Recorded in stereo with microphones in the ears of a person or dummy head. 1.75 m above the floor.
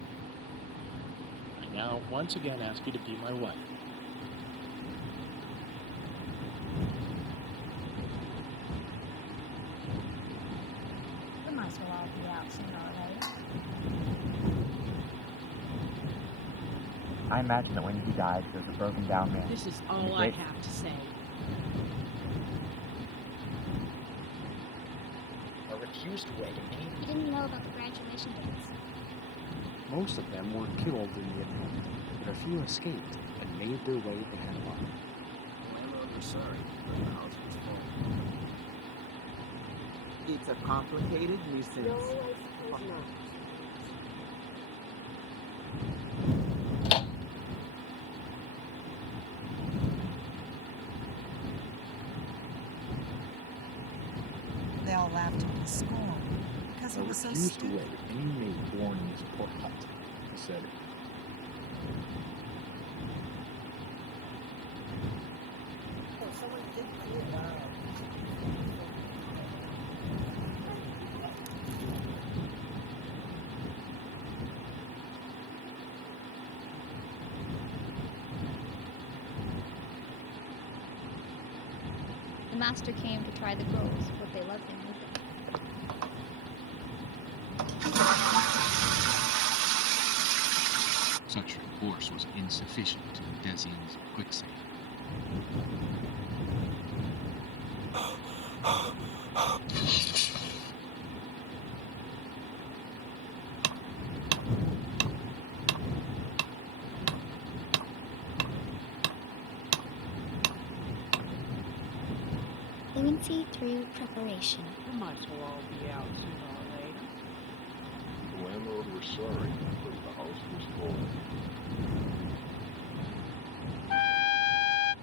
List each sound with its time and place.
1.6 s a man speaking: 35° right (ahead or behind)
11.4 s a woman speaking: 65° left (ahead or behind)
13.2 s dishes clattering: 20° left (ahead or behind)
17.3 s a man speaking: 15° right (ahead or behind)
19.5 s a woman speaking: 60° right (ahead or behind)
25.7 s a man speaking: 5° left (ahead or behind)
27.0 s a woman speaking: 50° left (ahead or behind)
29.9 s a man speaking: 15° left (ahead or behind)
35.6 s a man speaking: 65° right (ahead or behind)
40.3 s a woman speaking: 75° right (ahead or behind)
41.8 s a woman speaking: 45° left (ahead or behind)
46.9 s a microwave: 30° left (ahead or behind)
54.8 s a woman speaking: 35° right (ahead or behind)
56.9 s a man speaking: 50° right (ahead or behind)
66.2 s a microwave: 35° right (ahead or behind)
82.5 s a woman speaking: 40° left (ahead or behind)
85.2 s a toilet flushing: 65° right (ahead or behind)
91.3 s a man speaking: 50° left (ahead or behind)
97.9 s breathing: 25° right (ahead or behind)
99.7 s a sneeze: 50° left (ahead or behind)
103.6 s hammering: 70° right (ahead or behind)
113.0 s a woman speaking: 35° left (ahead or behind)
114.8 s a woman speaking: 10° right (ahead or behind)
118.3 s a man speaking: 5° left (ahead or behind)
123.9 s a trumpet: 85° left